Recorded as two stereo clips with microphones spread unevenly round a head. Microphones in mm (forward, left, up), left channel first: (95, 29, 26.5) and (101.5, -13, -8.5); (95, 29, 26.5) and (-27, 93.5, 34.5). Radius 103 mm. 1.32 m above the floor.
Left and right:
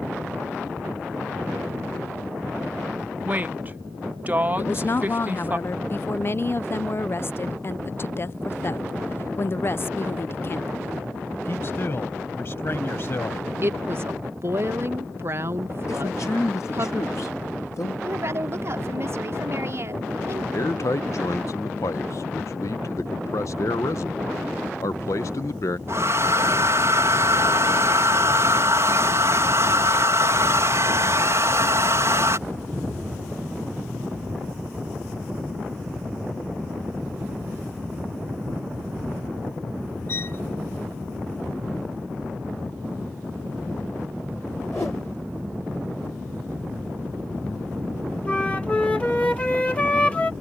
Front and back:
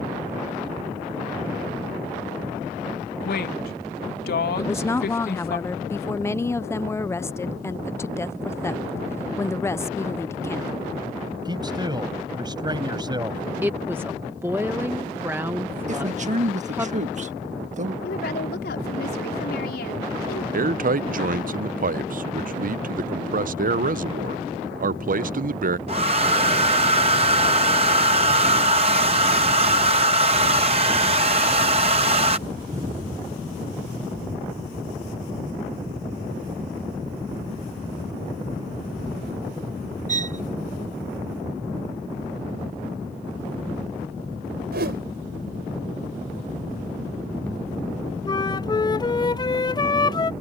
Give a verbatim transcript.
Winged Dog. It was not long, however, before many of them were arrested and put to death for theft, when the rest speedily decamped. Keep still. Restrain yourself. It was a boiling brown flood. If you journey with the troops, the... I would rather look out for misery for Marianne. Airtight joints in the pipes, which lead to the compressed air reservoir, are placed in the bearing.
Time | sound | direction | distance
3.2 | a woman speaking | 30° right | ?
4.6 | a woman speaking | 40° left | ?
11.4 | a man speaking | 95° left | ?
13.6 | a woman speaking | 130° right | ?
15.9 | a man speaking | 120° left | ?
18.0 | a woman speaking | 55° right | ?
20.5 | a man speaking | 130° left | ?
25.9 | a hair dryer | 145° right | ?
32.5 | a whoosh | 135° right | ?
40.1 | a violin | 125° left | ?
44.7 | a whoosh | 160° left | ?
48.2 | a flute | 30° left | ?